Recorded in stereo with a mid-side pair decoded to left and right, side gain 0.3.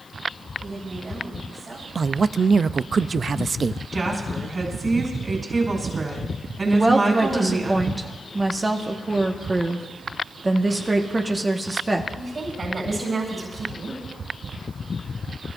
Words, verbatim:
By what miracle could you have escaped? Jasper had seized a table spread, and as well do I disappoint myself a poorer crew than this great purchaser suspect. You think then that Mister Matthews would keep me?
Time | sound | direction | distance
0.6 | a woman speaking | 50° right | 4.5 m
1.9 | a man speaking | 55° right | 0.5 m
3.9 | a woman speaking | 40° right | 5.5 m
6.7 | a woman speaking | 30° right | 1.5 m
12.2 | a woman speaking | 50° right | 8 m